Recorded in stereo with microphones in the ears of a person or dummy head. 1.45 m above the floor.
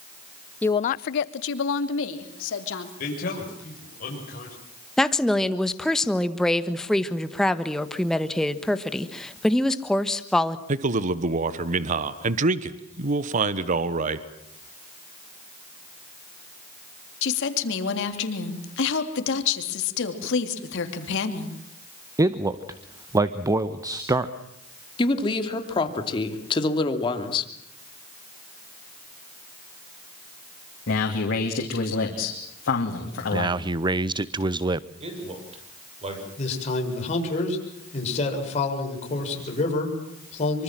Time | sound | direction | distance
0.6 | a woman speaking | 10° left (ahead or behind) | 0.5 m
3.0 | a man speaking | 50° left (ahead or behind) | 7 m
5.0 | a woman speaking | centre (ahead or behind) | 1.4 m
10.7 | a man speaking | 45° right (ahead or behind) | 1.1 m
17.2 | a woman speaking | 75° left (ahead or behind) | 3.5 m
22.2 | a man speaking | 15° right (ahead or behind) | 0.9 m
25.0 | a woman speaking | 30° left (ahead or behind) | 3 m
30.9 | a man speaking | 70° left (ahead or behind) | 3 m
33.3 | a man speaking | 25° right (ahead or behind) | 0.7 m
35.0 | a man speaking | 35° right (ahead or behind) | 7.5 m
36.4 | a man speaking | 40° left (ahead or behind) | 7 m